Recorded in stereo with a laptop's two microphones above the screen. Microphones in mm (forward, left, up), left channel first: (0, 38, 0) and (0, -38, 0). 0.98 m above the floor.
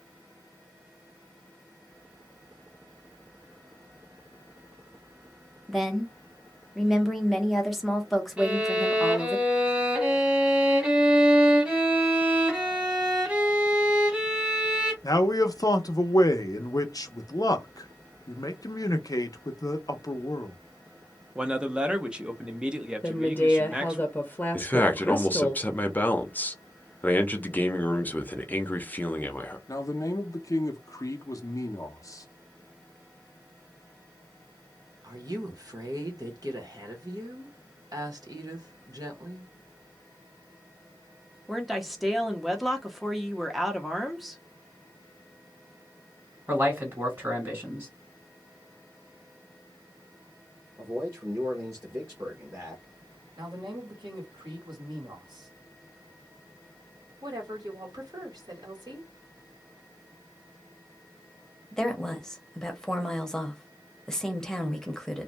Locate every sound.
5.7 s a woman speaking: centre (ahead or behind), 0.8 m
8.4 s a violin: 15° right (ahead or behind), 1.0 m
15.0 s a man speaking: 55° left (ahead or behind), 0.6 m
21.4 s a man speaking: 10° right (ahead or behind), 0.5 m
23.0 s a woman speaking: 20° left (ahead or behind), 0.6 m
24.5 s a man speaking: 20° left (ahead or behind), 0.7 m
29.7 s a man speaking: 50° left (ahead or behind), 0.6 m
35.0 s a woman speaking: 55° right (ahead or behind), 0.9 m
41.5 s a woman speaking: centre (ahead or behind), 0.8 m
46.5 s a man speaking: 35° right (ahead or behind), 1.5 m
50.8 s a man speaking: 35° right (ahead or behind), 1.0 m
53.4 s a man speaking: 75° right (ahead or behind), 1.5 m
57.2 s a woman speaking: 60° right (ahead or behind), 1.5 m
61.7 s a woman speaking: 5° left (ahead or behind), 1.0 m